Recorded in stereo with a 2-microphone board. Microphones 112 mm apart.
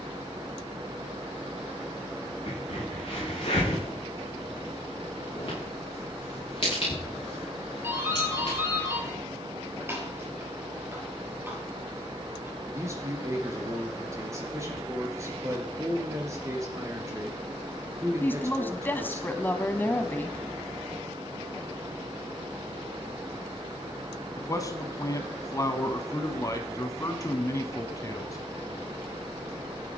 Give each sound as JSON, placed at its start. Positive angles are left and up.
{"t": 2.5, "sound": "a crack", "side_deg": 50, "distance_m": 9.0}
{"t": 7.8, "sound": "a doorbell", "side_deg": -20, "distance_m": 5.0}
{"t": 12.7, "sound": "a man speaking", "side_deg": -25, "distance_m": 3.0}
{"t": 18.2, "sound": "a woman speaking", "side_deg": 20, "distance_m": 1.1}
{"t": 24.4, "sound": "a man speaking", "side_deg": 30, "distance_m": 1.6}